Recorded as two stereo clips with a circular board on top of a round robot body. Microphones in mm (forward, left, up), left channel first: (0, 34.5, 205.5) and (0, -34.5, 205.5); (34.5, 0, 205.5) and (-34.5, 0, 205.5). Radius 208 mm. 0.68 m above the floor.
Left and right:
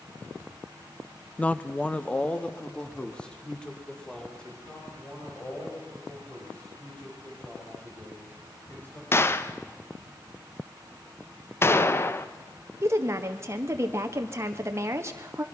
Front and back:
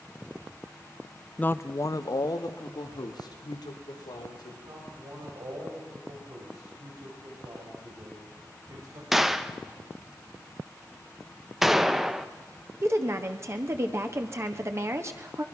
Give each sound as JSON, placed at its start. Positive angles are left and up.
{"t": 1.4, "sound": "a man speaking", "azimuth_deg": 45, "distance_m": 0.7}
{"t": 4.6, "sound": "a man speaking", "azimuth_deg": 150, "distance_m": 5.0}
{"t": 9.1, "sound": "a gunshot", "azimuth_deg": 100, "distance_m": 1.2}
{"t": 12.8, "sound": "a woman speaking", "azimuth_deg": -135, "distance_m": 1.6}